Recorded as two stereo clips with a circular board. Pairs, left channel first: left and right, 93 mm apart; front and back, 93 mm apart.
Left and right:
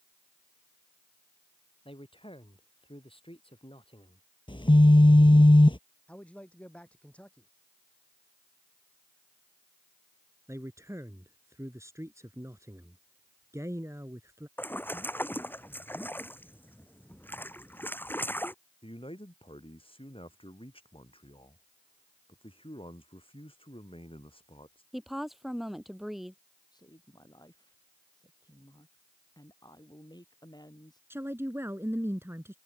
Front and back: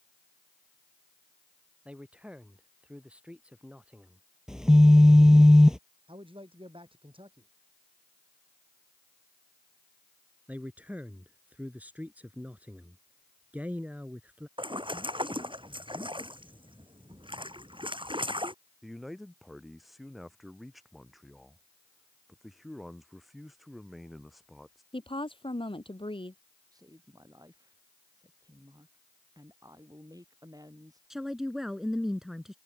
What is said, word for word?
They returned through the streets of Nottingham. How would you like to go back to Kentucky? They returned through the streets of Nottingham, gay now with The united party soon after reached Montreal, but the Hurons refused to remain in the spot. He paused for a moment to breathe. Save my life, said King Mark, and I will make amends. Shall I do well in the meantime to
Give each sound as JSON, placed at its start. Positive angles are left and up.
{"t": 1.9, "sound": "a man speaking", "azimuth_deg": 105}
{"t": 4.5, "sound": "a phone buzzing", "azimuth_deg": 95}
{"t": 6.1, "sound": "a man speaking", "azimuth_deg": 165}
{"t": 10.5, "sound": "a man speaking", "azimuth_deg": -120}
{"t": 14.6, "sound": "a splash", "azimuth_deg": 160}
{"t": 18.8, "sound": "a man speaking", "azimuth_deg": 90}
{"t": 24.9, "sound": "a woman speaking", "azimuth_deg": 0}
{"t": 26.7, "sound": "a woman speaking", "azimuth_deg": 130}
{"t": 31.1, "sound": "a woman speaking", "azimuth_deg": -100}